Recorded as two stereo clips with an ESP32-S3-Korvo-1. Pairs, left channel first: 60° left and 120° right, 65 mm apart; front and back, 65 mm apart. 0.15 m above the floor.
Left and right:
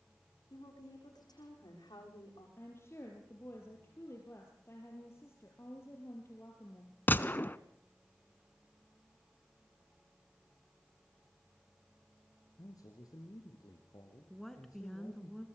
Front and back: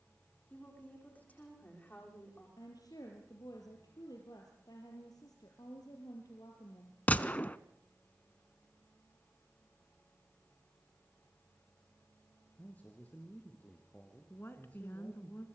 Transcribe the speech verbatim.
You will be able to tell her how we all... I'm sure the boys are truly blessed by having a sister always at home to welcome them. Hansel was immediately called. What beyond the woods?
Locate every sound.
0.5 s a woman speaking: 65° left, 9.5 m
2.6 s a woman speaking: 10° left, 3.5 m
7.1 s a gunshot: 40° left, 0.8 m
12.6 s a man speaking: 65° left, 2.5 m
14.3 s a woman speaking: 25° right, 1.8 m